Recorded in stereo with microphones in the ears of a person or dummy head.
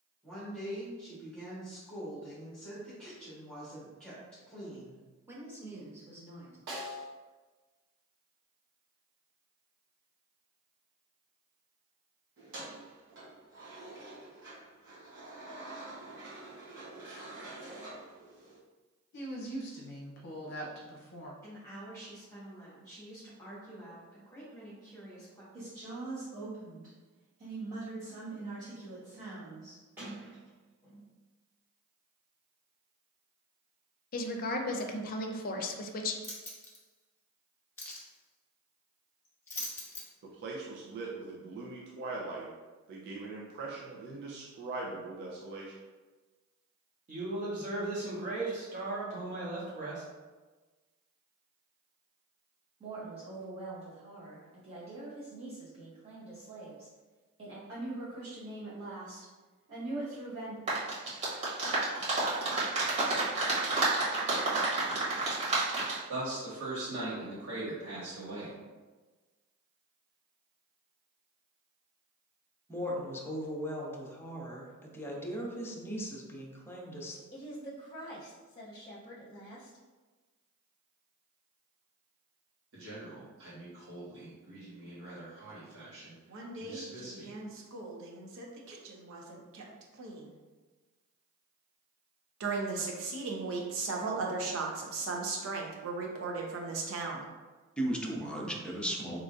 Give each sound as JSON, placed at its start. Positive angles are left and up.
{"t": 0.2, "sound": "a woman speaking", "side_deg": 5, "distance_m": 1.3}
{"t": 5.3, "sound": "a woman speaking", "side_deg": -15, "distance_m": 1.0}
{"t": 6.7, "sound": "a snare drum", "side_deg": -65, "distance_m": 1.6}
{"t": 12.4, "sound": "keys jangling", "side_deg": -60, "distance_m": 1.3}
{"t": 19.1, "sound": "a woman speaking", "side_deg": 55, "distance_m": 0.8}
{"t": 21.4, "sound": "a woman speaking", "side_deg": 15, "distance_m": 1.4}
{"t": 25.5, "sound": "a woman speaking", "side_deg": -40, "distance_m": 1.6}
{"t": 30.0, "sound": "a sliding door", "side_deg": -10, "distance_m": 1.6}
{"t": 34.1, "sound": "a woman speaking", "side_deg": 50, "distance_m": 0.5}
{"t": 36.2, "sound": "keys jangling", "side_deg": 10, "distance_m": 0.7}
{"t": 40.2, "sound": "a man speaking", "side_deg": -60, "distance_m": 0.6}
{"t": 47.1, "sound": "a man speaking", "side_deg": -35, "distance_m": 1.0}
{"t": 52.8, "sound": "a woman speaking", "side_deg": -25, "distance_m": 1.1}
{"t": 57.7, "sound": "a woman speaking", "side_deg": -55, "distance_m": 1.9}
{"t": 60.7, "sound": "a clap", "side_deg": -40, "distance_m": 1.3}
{"t": 66.1, "sound": "a man speaking", "side_deg": -85, "distance_m": 2.0}
{"t": 72.7, "sound": "a woman speaking", "side_deg": 15, "distance_m": 0.7}
{"t": 77.3, "sound": "a woman speaking", "side_deg": 30, "distance_m": 0.9}
{"t": 82.7, "sound": "a man speaking", "side_deg": -70, "distance_m": 1.7}
{"t": 86.3, "sound": "a woman speaking", "side_deg": -75, "distance_m": 0.9}
{"t": 92.4, "sound": "a woman speaking", "side_deg": -85, "distance_m": 0.8}
{"t": 97.8, "sound": "a man speaking", "side_deg": 5, "distance_m": 0.6}